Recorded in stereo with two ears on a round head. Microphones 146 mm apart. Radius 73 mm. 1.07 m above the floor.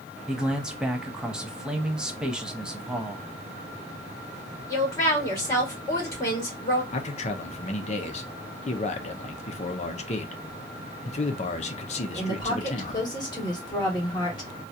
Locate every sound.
0.3 s a man speaking: 5° right (ahead or behind), 0.7 m
4.7 s a woman speaking: 20° left (ahead or behind), 2.5 m
6.9 s a man speaking: 45° left (ahead or behind), 0.7 m
12.1 s a woman speaking: 25° left (ahead or behind), 2.5 m